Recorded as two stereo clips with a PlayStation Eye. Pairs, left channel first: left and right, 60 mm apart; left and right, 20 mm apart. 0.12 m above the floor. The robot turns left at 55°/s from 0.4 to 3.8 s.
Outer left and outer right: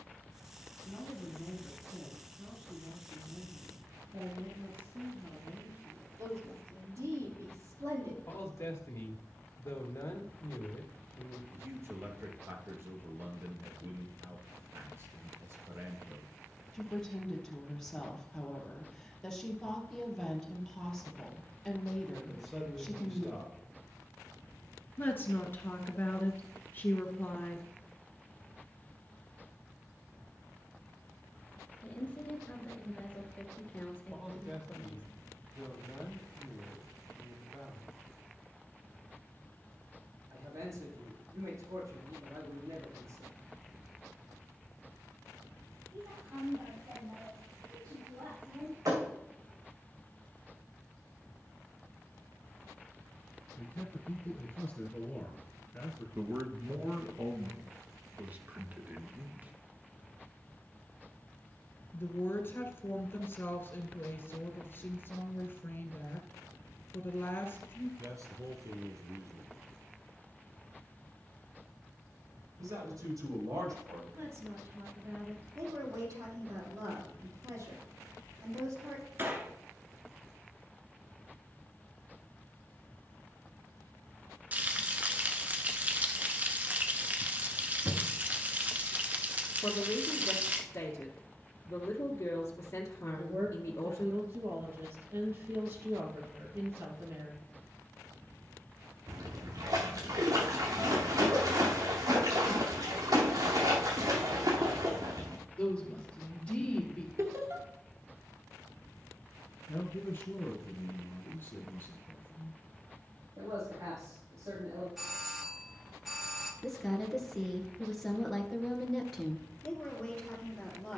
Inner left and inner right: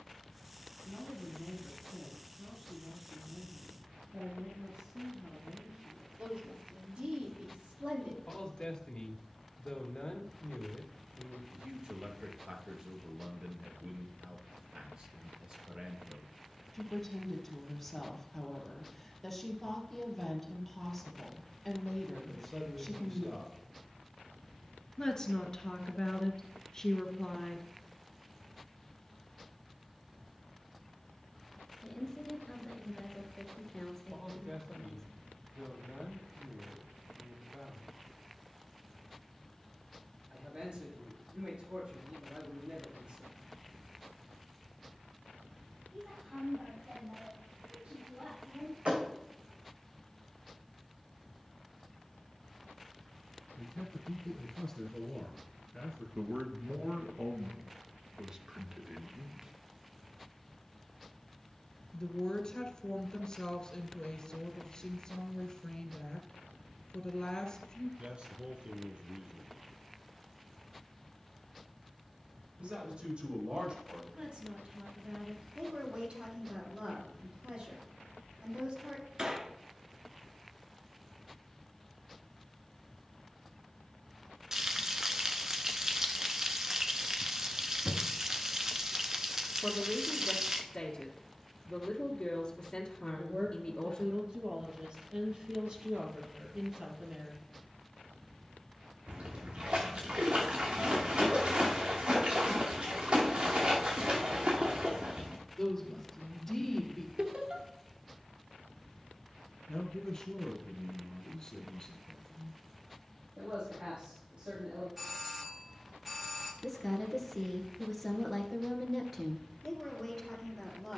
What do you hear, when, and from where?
0.8 s a woman speaking: 65° left, 1.8 m; by 6.1 s 95° right, 1.8 m
6.2 s a woman speaking: 60° right (ahead or behind), 4 m
8.3 s a man speaking: 55° left (ahead or behind), 1.8 m
11.5 s a man speaking: 45° right (ahead or behind), 2 m
16.7 s a woman speaking: 10° left (ahead or behind), 2.5 m
22.3 s a man speaking: centre (ahead or behind), 4 m
25.0 s a woman speaking: 35° left (ahead or behind), 1.6 m
31.8 s a woman speaking: 25° left (ahead or behind), 2 m
34.1 s a man speaking: 10° right (ahead or behind), 4 m
40.3 s a man speaking: 60° right (ahead or behind), 5.5 m
45.9 s a woman speaking: 70° right (ahead or behind), 5 m
48.9 s a thud: 85° right, 3.5 m
53.6 s a man speaking: 30° left (ahead or behind), 3.5 m
56.1 s a man speaking: 30° right (ahead or behind), 1.4 m
61.9 s a woman speaking: 40° left (ahead or behind), 2 m
68.0 s a man speaking: 60° right (ahead or behind), 2.5 m
72.6 s a man speaking: 75° right (ahead or behind), 5.5 m
74.1 s a woman speaking: 50° right (ahead or behind), 3 m
75.5 s a woman speaking: 65° right (ahead or behind), 5 m
79.2 s a gunshot: 40° right (ahead or behind), 1.4 m
84.5 s frying: 25° right (ahead or behind), 1.1 m
89.6 s a woman speaking: 40° left (ahead or behind), 1.8 m
93.2 s a woman speaking: 40° right (ahead or behind), 3 m
99.1 s a splash: 85° right, 2.5 m
105.6 s a woman speaking: 20° left (ahead or behind), 3 m
107.2 s laughter: 55° right (ahead or behind), 2 m
109.7 s a man speaking: 40° left (ahead or behind), 3 m
113.4 s a man speaking: 60° right (ahead or behind), 5 m
115.0 s a doorbell: 5° right (ahead or behind), 2.0 m
116.6 s a woman speaking: 5° left (ahead or behind), 2 m
119.6 s a woman speaking: 15° left (ahead or behind), 3 m